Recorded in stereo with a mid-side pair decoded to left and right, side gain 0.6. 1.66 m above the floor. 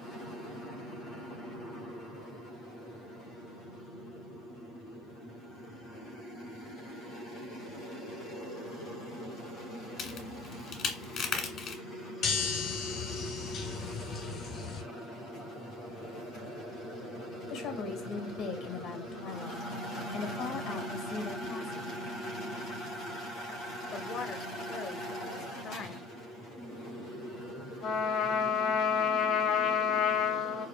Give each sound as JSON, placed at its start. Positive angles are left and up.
{"t": 10.0, "sound": "a crack", "azimuth_deg": 50, "distance_m": 1.1}
{"t": 12.2, "sound": "a chime", "azimuth_deg": 50, "distance_m": 1.3}
{"t": 17.5, "sound": "a woman speaking", "azimuth_deg": 70, "distance_m": 1.2}
{"t": 23.9, "sound": "a woman speaking", "azimuth_deg": 50, "distance_m": 0.7}
{"t": 27.8, "sound": "a trumpet", "azimuth_deg": 65, "distance_m": 1.1}